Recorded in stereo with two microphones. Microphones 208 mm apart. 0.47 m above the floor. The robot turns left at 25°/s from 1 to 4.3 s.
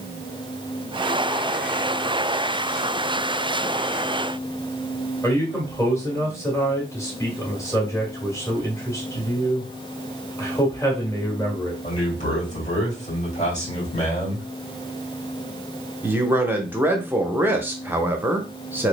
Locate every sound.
5.2 s a man speaking: 15° left (ahead or behind), 1.5 m
11.8 s a man speaking: 35° left (ahead or behind), 3 m
16.0 s a man speaking: 10° right (ahead or behind), 0.7 m